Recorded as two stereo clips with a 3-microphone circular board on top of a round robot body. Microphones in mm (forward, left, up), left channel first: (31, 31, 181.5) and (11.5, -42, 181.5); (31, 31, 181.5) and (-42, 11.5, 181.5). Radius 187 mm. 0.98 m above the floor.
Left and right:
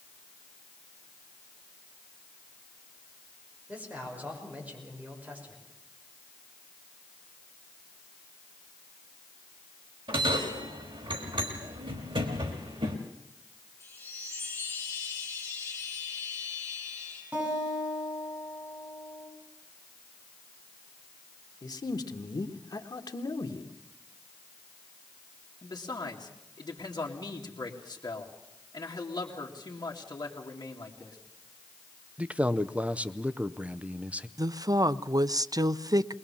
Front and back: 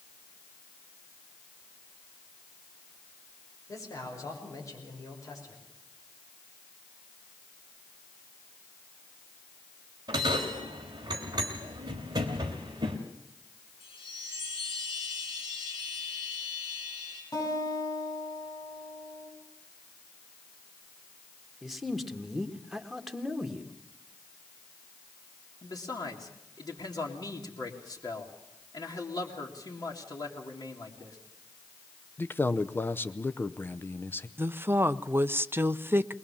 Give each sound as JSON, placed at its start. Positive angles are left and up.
{"t": 3.7, "sound": "a man speaking", "azimuth_deg": -35, "distance_m": 5.5}
{"t": 10.1, "sound": "a bell", "azimuth_deg": -125, "distance_m": 1.1}
{"t": 13.8, "sound": "a chime", "azimuth_deg": 15, "distance_m": 6.5}
{"t": 17.3, "sound": "a guitar", "azimuth_deg": -30, "distance_m": 8.5}
{"t": 21.6, "sound": "a man speaking", "azimuth_deg": 105, "distance_m": 1.5}
{"t": 25.6, "sound": "a man speaking", "azimuth_deg": 40, "distance_m": 2.5}
{"t": 32.2, "sound": "a man speaking", "azimuth_deg": -40, "distance_m": 0.9}
{"t": 34.4, "sound": "a woman speaking", "azimuth_deg": -115, "distance_m": 0.7}